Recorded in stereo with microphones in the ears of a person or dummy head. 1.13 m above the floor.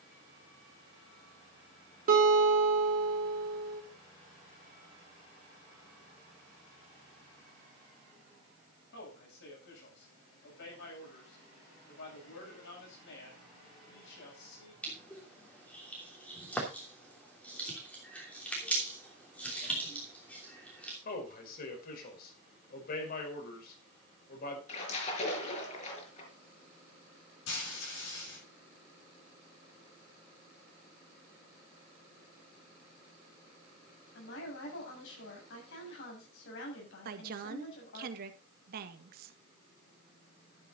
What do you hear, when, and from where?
2.1 s a guitar: 45° right (ahead or behind), 3 m
8.9 s a man speaking: 70° left (ahead or behind), 8 m
14.8 s crushing: 5° left (ahead or behind), 3 m
21.1 s a man speaking: 55° left (ahead or behind), 5 m
24.7 s a splash: 40° left (ahead or behind), 4.5 m
27.5 s frying: 70° left (ahead or behind), 7 m
34.1 s a woman speaking: 75° left (ahead or behind), 6.5 m
37.0 s a woman speaking: 55° right (ahead or behind), 1.6 m